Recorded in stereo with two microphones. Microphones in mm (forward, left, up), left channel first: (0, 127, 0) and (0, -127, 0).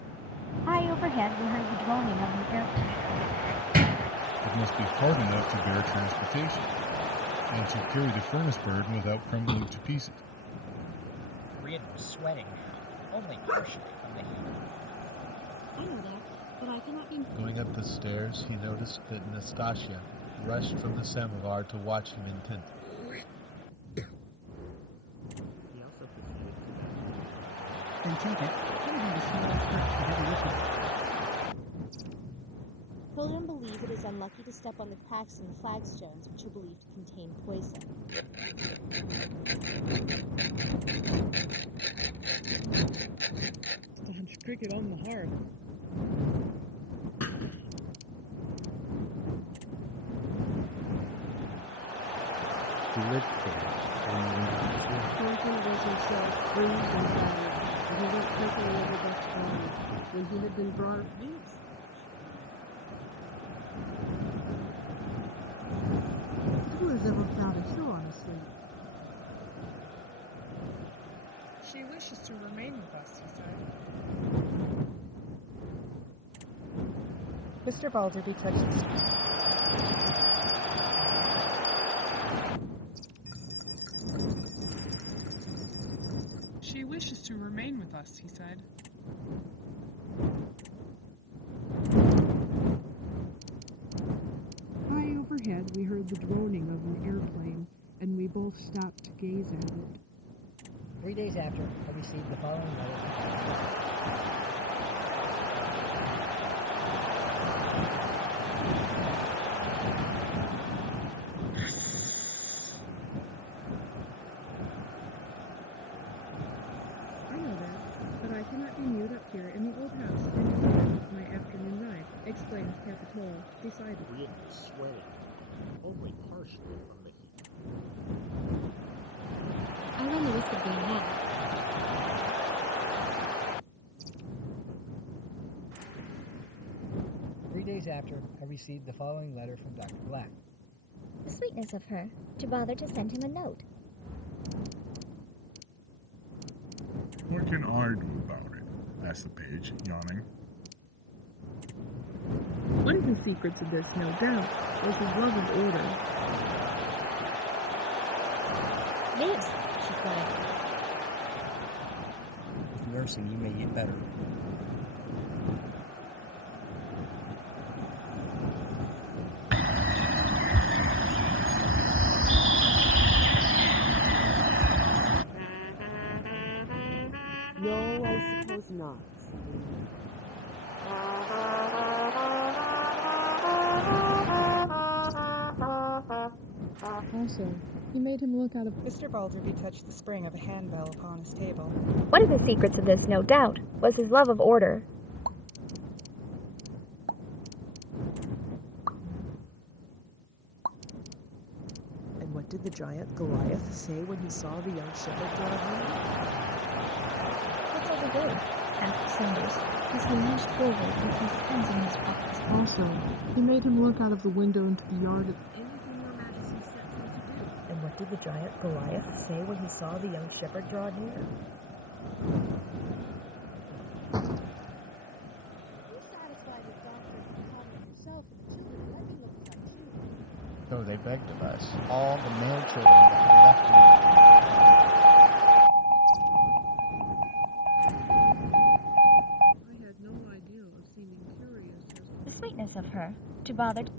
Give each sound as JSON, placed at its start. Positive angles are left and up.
{"t": 0.7, "sound": "a woman speaking", "side_deg": -5}
{"t": 2.8, "sound": "a cupboard door", "side_deg": -35}
{"t": 4.4, "sound": "a man speaking", "side_deg": 40}
{"t": 9.5, "sound": "a door slam", "side_deg": 20}
{"t": 11.6, "sound": "a man speaking", "side_deg": 50}
{"t": 13.5, "sound": "a dog barking", "side_deg": 80}
{"t": 15.8, "sound": "a woman speaking", "side_deg": 65}
{"t": 17.4, "sound": "a man speaking", "side_deg": -20}
{"t": 22.8, "sound": "throat clearing", "side_deg": 40}
{"t": 25.7, "sound": "a man speaking", "side_deg": -75}
{"t": 28.0, "sound": "a man speaking", "side_deg": -40}
{"t": 29.5, "sound": "a thud", "side_deg": -50}
{"t": 33.2, "sound": "a woman speaking", "side_deg": 25}
{"t": 38.1, "sound": "an alarm clock", "side_deg": 45}
{"t": 44.0, "sound": "a woman speaking", "side_deg": -40}
{"t": 47.2, "sound": "a squeak", "side_deg": 80}
{"t": 53.0, "sound": "a man speaking", "side_deg": -5}
{"t": 55.2, "sound": "a woman speaking", "side_deg": 70}
{"t": 61.1, "sound": "a woman speaking", "side_deg": -25}
{"t": 66.7, "sound": "a woman speaking", "side_deg": 80}
{"t": 71.6, "sound": "a woman speaking", "side_deg": -40}
{"t": 77.7, "sound": "a woman speaking", "side_deg": -15}
{"t": 79.0, "sound": "a bell", "side_deg": 75}
{"t": 83.3, "sound": "keys jangling", "side_deg": 75}
{"t": 86.6, "sound": "a woman speaking", "side_deg": 45}
{"t": 94.9, "sound": "a woman speaking", "side_deg": -35}
{"t": 101.0, "sound": "a man speaking", "side_deg": 30}
{"t": 111.5, "sound": "a hiss", "side_deg": -45}
{"t": 117.3, "sound": "a woman speaking", "side_deg": 40}
{"t": 124.1, "sound": "a man speaking", "side_deg": -75}
{"t": 130.0, "sound": "a woman speaking", "side_deg": -20}
{"t": 137.5, "sound": "a man speaking", "side_deg": 30}
{"t": 141.3, "sound": "a woman speaking", "side_deg": 35}
{"t": 147.3, "sound": "a man speaking", "side_deg": -55}
{"t": 152.8, "sound": "a woman speaking", "side_deg": 60}
{"t": 159.1, "sound": "a woman speaking", "side_deg": -25}
{"t": 162.7, "sound": "a man speaking", "side_deg": 35}
{"t": 169.5, "sound": "a bird", "side_deg": -55}
{"t": 175.3, "sound": "a trumpet", "side_deg": 70}
{"t": 177.6, "sound": "a woman speaking", "side_deg": 10}
{"t": 180.8, "sound": "a trumpet", "side_deg": 10}
{"t": 187.1, "sound": "a woman speaking", "side_deg": -15}
{"t": 188.8, "sound": "a woman speaking", "side_deg": -20}
{"t": 192.1, "sound": "a woman speaking", "side_deg": 5}
{"t": 195.2, "sound": "a pop", "side_deg": -70}
{"t": 202.2, "sound": "a woman speaking", "side_deg": 5}
{"t": 207.7, "sound": "a woman speaking", "side_deg": -35}
{"t": 212.5, "sound": "a woman speaking", "side_deg": -85}
{"t": 215.5, "sound": "a woman speaking", "side_deg": 75}
{"t": 217.7, "sound": "a woman speaking", "side_deg": -10}
{"t": 224.1, "sound": "a door slam", "side_deg": -15}
{"t": 225.9, "sound": "a woman speaking", "side_deg": 30}
{"t": 230.7, "sound": "a man speaking", "side_deg": -20}
{"t": 232.8, "sound": "an alarm", "side_deg": -45}
{"t": 239.6, "sound": "a woman speaking", "side_deg": -75}
{"t": 242.3, "sound": "a woman speaking", "side_deg": 5}